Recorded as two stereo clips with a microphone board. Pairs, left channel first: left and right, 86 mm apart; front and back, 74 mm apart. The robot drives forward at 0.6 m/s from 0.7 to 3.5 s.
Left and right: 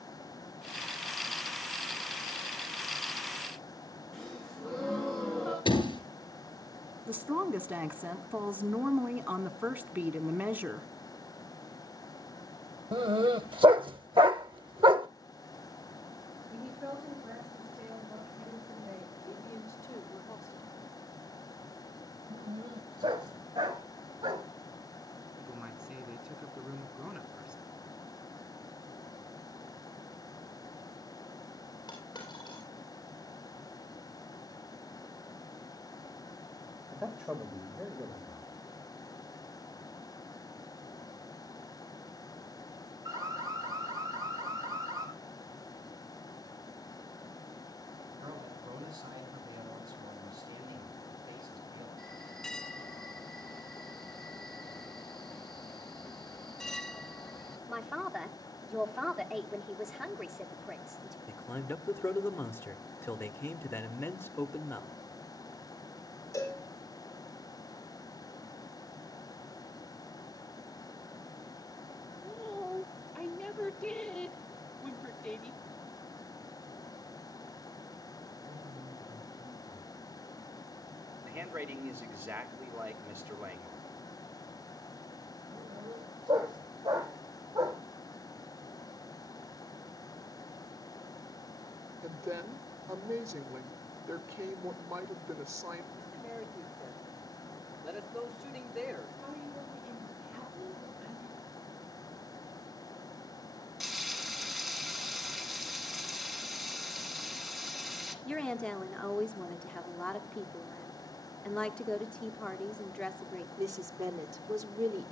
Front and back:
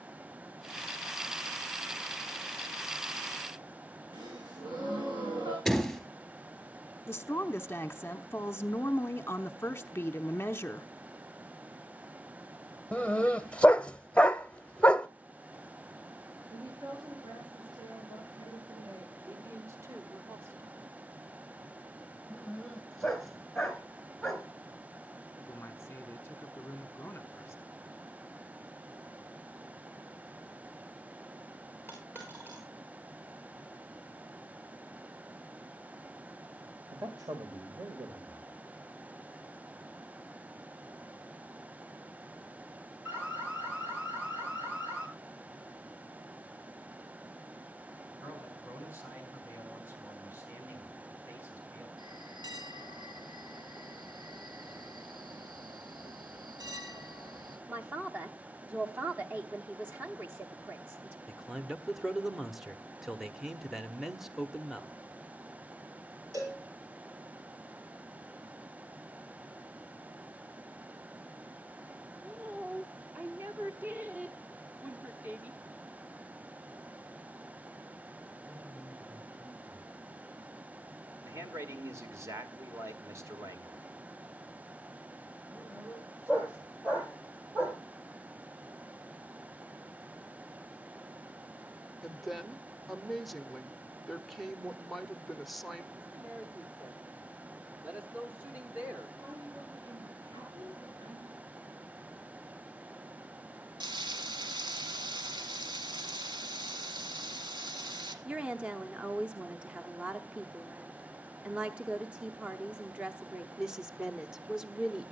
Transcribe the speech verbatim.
The strongest accent falls normally on the first beat in the measure. I have trouble being very good at that. Girl that thrown aside her veil once more was standing with her face as pale. My father, your father ate when he was hungry, said the prince. They climbed up the throat of the monster till they came to that immense open mouth. Did, whimpered Davy. The handwriting is exactly like Mister Langley. And then, amazingly, there came what might have been a sign. Mister Merridew said, "Let us know shooting there." How are you going to end this? Happily or dramatically? Your Aunt Ellen always wanted to have a lot of people around, and liked to go to tea parties and dress a great. Missus Bennet was really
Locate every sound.
4.1 s a gasp: 175° left, 6 m
5.7 s a door slam: 90° left, 3.5 m
7.1 s a woman speaking: 35° right, 0.8 m
12.9 s a dog barking: 75° right, 0.6 m
16.5 s a woman speaking: 165° right, 6.5 m
19.2 s a woman speaking: 135° left, 1.6 m
22.3 s a dog barking: 85° right, 1.6 m
25.4 s a man speaking: 25° right, 1.0 m
31.9 s a dropped coin: 120° left, 6 m
36.9 s a man speaking: 170° right, 1.9 m
43.0 s an alarm: 120° right, 10 m
48.2 s a man speaking: 115° right, 4.5 m
52.0 s a bell: 175° left, 2 m
57.7 s a man speaking: 170° right, 1.1 m
61.3 s a man speaking: 100° left, 0.8 m
66.3 s a cowbell: 140° left, 5 m
72.2 s a woman speaking: 150° left, 0.8 m
78.5 s a man speaking: 100° right, 3 m
81.2 s a man speaking: 140° right, 1.7 m
85.5 s a dog barking: 115° right, 8.5 m
92.0 s a woman speaking: 90° right, 0.8 m
96.0 s a man speaking: 160° right, 1.2 m
99.2 s a woman speaking: 170° right, 6 m
103.8 s frying: 175° right, 1.7 m
108.2 s a woman speaking: 145° left, 0.8 m
113.6 s a woman speaking: 105° right, 0.9 m